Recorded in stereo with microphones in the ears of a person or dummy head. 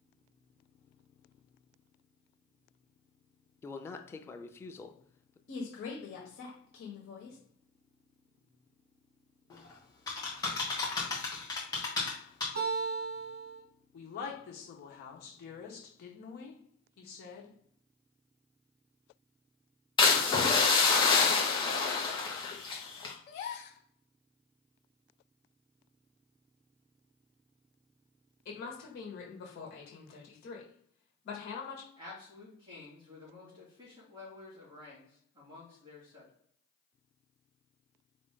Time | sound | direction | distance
3.6 | a man speaking | 10° left (ahead or behind) | 0.5 m
5.5 | a woman speaking | 80° left | 1.3 m
9.5 | typing on a keyboard | 25° left (ahead or behind) | 1.1 m
12.6 | a guitar | 45° right (ahead or behind) | 2.5 m
13.9 | a woman speaking | 65° left (ahead or behind) | 1.3 m
20.0 | a splash | 30° left (ahead or behind) | 0.9 m
23.3 | a gasp | 45° left (ahead or behind) | 0.5 m
28.4 | a woman speaking | 65° left (ahead or behind) | 1.5 m
32.0 | a man speaking | 25° right (ahead or behind) | 2 m